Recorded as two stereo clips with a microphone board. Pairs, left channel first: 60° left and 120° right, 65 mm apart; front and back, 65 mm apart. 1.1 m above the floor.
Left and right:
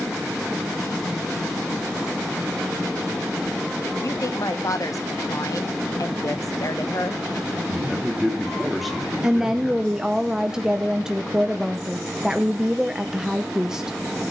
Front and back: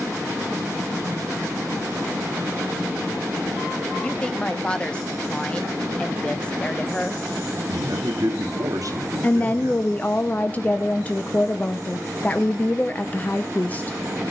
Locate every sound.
4.0 s a woman speaking: 70° left, 1.0 m
7.7 s a man speaking: 150° left, 1.9 m
9.2 s a woman speaking: 45° right, 0.7 m